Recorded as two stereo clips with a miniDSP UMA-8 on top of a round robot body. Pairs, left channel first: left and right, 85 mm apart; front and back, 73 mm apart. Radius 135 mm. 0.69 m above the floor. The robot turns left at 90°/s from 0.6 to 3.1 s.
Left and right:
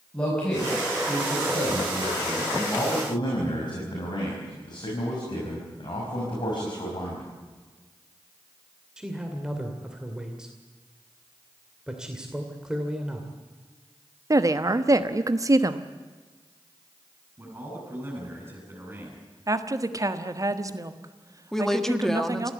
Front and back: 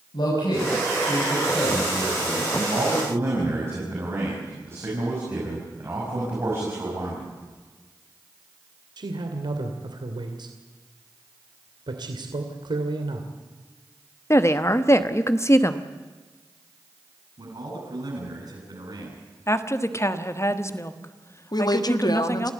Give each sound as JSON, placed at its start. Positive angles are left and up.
{"t": 0.1, "sound": "a man speaking", "azimuth_deg": 10, "distance_m": 6.0}
{"t": 2.5, "sound": "a man speaking", "azimuth_deg": 175, "distance_m": 6.5}
{"t": 9.0, "sound": "a man speaking", "azimuth_deg": -170, "distance_m": 2.5}
{"t": 14.3, "sound": "a woman speaking", "azimuth_deg": -45, "distance_m": 1.1}
{"t": 17.4, "sound": "a man speaking", "azimuth_deg": -155, "distance_m": 9.5}
{"t": 19.5, "sound": "a woman speaking", "azimuth_deg": -45, "distance_m": 1.7}
{"t": 21.5, "sound": "a woman speaking", "azimuth_deg": 5, "distance_m": 1.7}